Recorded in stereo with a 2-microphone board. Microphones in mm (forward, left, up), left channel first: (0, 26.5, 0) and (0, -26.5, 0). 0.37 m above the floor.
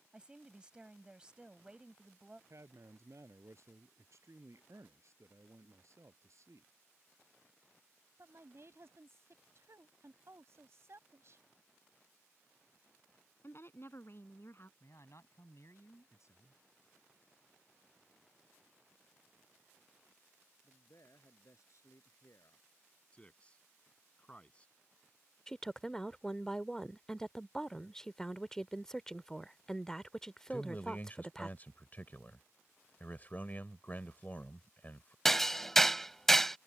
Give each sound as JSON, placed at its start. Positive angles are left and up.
{"t": 0.1, "sound": "a woman speaking", "side_deg": -15}
{"t": 2.5, "sound": "a man speaking", "side_deg": -65}
{"t": 8.2, "sound": "a woman speaking", "side_deg": -60}
{"t": 13.4, "sound": "a woman speaking", "side_deg": 50}
{"t": 14.8, "sound": "a man speaking", "side_deg": 65}
{"t": 20.6, "sound": "a man speaking", "side_deg": 80}
{"t": 23.1, "sound": "a man speaking", "side_deg": 20}
{"t": 25.5, "sound": "a woman speaking", "side_deg": 10}
{"t": 30.5, "sound": "a man speaking", "side_deg": 35}
{"t": 35.2, "sound": "hammering", "side_deg": 5}